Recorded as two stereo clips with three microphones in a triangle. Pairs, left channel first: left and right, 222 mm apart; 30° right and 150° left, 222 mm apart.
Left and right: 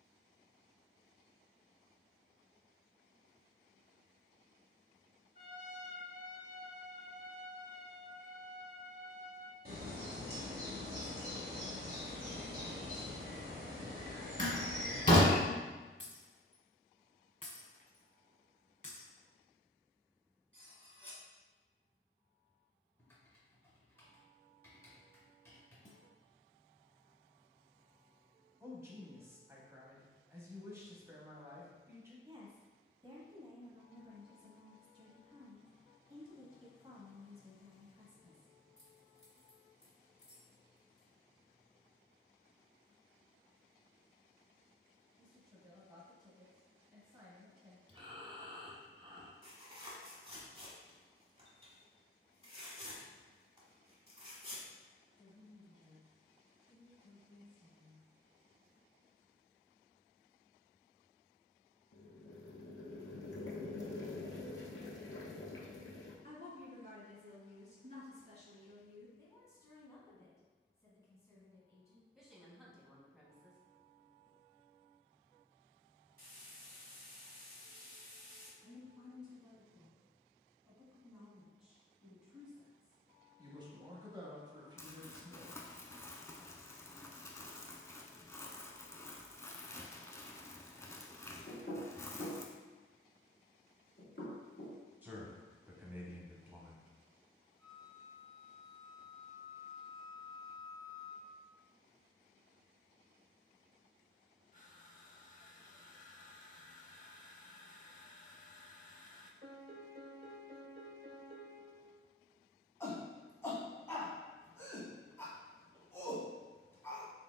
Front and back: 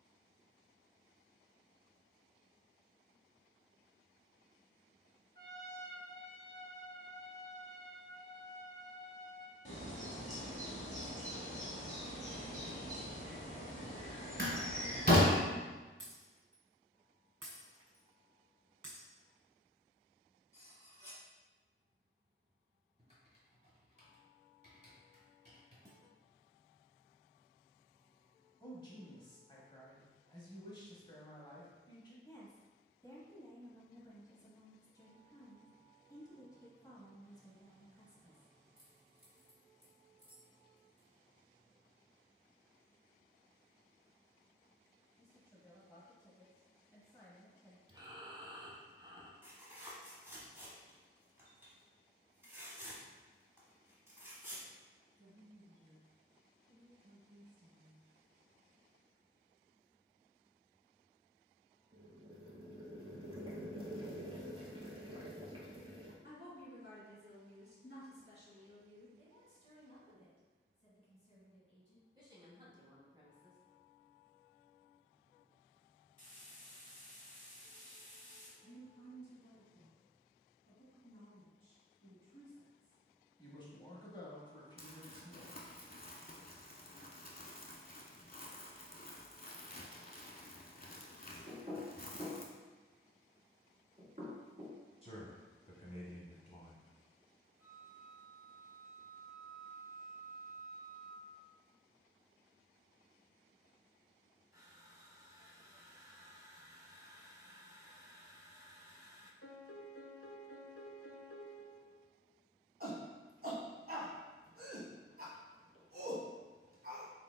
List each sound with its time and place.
5.3 s a trumpet: 130° left, 1.2 m
9.7 s a bird: 70° right, 1.3 m
14.4 s a door slam: 130° left, 1.5 m
16.0 s breaking glass: 140° left, 1.4 m
20.5 s cutlery clinking: 105° right, 1.7 m
23.0 s typing on a keyboard: 155° left, 1.6 m
25.9 s a guitar: 95° left, 1.0 m
28.6 s a man speaking: 35° right, 1.0 m
32.2 s a woman speaking: 80° right, 1.0 m
38.8 s keys jangling: 70° left, 2.0 m
45.2 s a woman speaking: 85° right, 1.0 m
47.9 s breathing: 145° right, 0.7 m
49.4 s tearing paper: 135° right, 1.1 m
55.2 s a woman speaking: 145° left, 1.5 m
61.9 s boiling: 85° left, 0.9 m
66.2 s a woman speaking: 60° right, 1.8 m
69.2 s a woman speaking: 25° left, 1.4 m
72.2 s a woman speaking: 175° right, 1.1 m
76.2 s frying: 70° right, 0.9 m
78.6 s a woman speaking: 10° right, 1.6 m
83.4 s a man speaking: 55° right, 1.0 m
84.8 s crumpling: 15° left, 0.5 m
91.5 s knocking: 95° left, 1.8 m
95.0 s a man speaking: 15° right, 1.0 m
97.6 s a flute: 20° left, 0.8 m
104.5 s crushing: 90° left, 0.5 m
109.4 s a piano: 40° right, 0.5 m
112.8 s a shout: 165° left, 1.4 m